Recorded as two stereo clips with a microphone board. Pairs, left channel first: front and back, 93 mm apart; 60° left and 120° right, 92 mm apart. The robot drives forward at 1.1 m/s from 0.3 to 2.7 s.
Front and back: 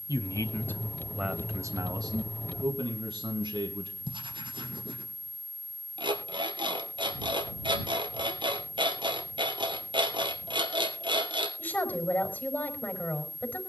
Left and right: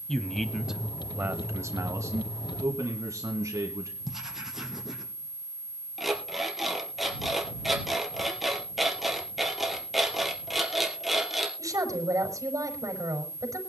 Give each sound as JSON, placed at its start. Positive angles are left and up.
{"t": 0.1, "sound": "a man speaking", "azimuth_deg": -20, "distance_m": 1.3}
{"t": 4.0, "sound": "writing", "azimuth_deg": 155, "distance_m": 4.5}
{"t": 6.0, "sound": "an alarm clock", "azimuth_deg": 155, "distance_m": 2.5}
{"t": 11.6, "sound": "a woman speaking", "azimuth_deg": -70, "distance_m": 4.5}